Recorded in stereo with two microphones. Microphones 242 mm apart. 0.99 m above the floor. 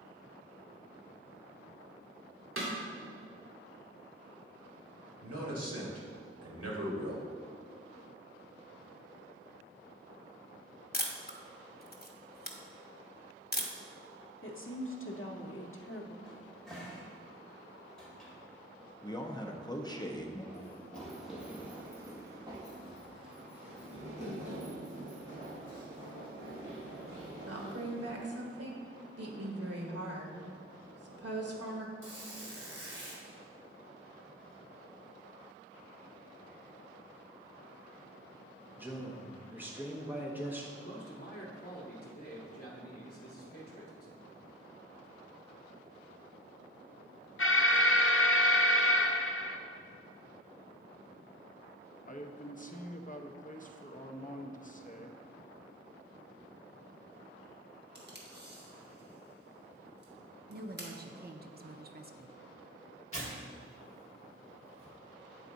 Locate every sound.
2.6 s a snare drum: 60° right (ahead or behind), 1.9 m
5.2 s a man speaking: 75° right (ahead or behind), 1.7 m
10.9 s a camera shutter: 40° left (ahead or behind), 0.8 m
14.4 s a woman speaking: 60° left (ahead or behind), 0.6 m
16.2 s a cupboard door: 5° left (ahead or behind), 1.7 m
19.0 s a man speaking: 15° left (ahead or behind), 0.7 m
20.5 s running footsteps: 10° left (ahead or behind), 1.5 m; by 28.3 s 40° right (ahead or behind), 4.5 m
27.5 s a woman speaking: 75° right (ahead or behind), 1.1 m
32.0 s a squeak: 70° right (ahead or behind), 2.0 m
38.8 s a man speaking: 10° right (ahead or behind), 1.2 m
40.8 s a man speaking: 40° left (ahead or behind), 0.9 m
47.4 s an alarm: 60° left (ahead or behind), 0.5 m
52.1 s a man speaking: 35° left (ahead or behind), 0.6 m
58.0 s tape being pulled: 45° right (ahead or behind), 1.2 m
60.5 s a woman speaking: 40° right (ahead or behind), 0.5 m
63.1 s tearing paper: 25° left (ahead or behind), 1.6 m